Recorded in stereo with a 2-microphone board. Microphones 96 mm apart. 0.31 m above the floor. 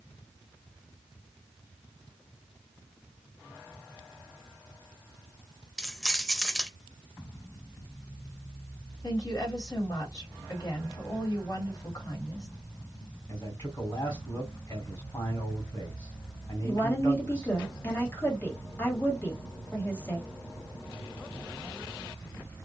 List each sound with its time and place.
5.8 s keys jangling: 5° left (ahead or behind), 0.5 m
9.0 s a woman speaking: 40° left (ahead or behind), 1.7 m
13.3 s a man speaking: 45° left (ahead or behind), 2.5 m
16.6 s a woman speaking: 20° left (ahead or behind), 1.6 m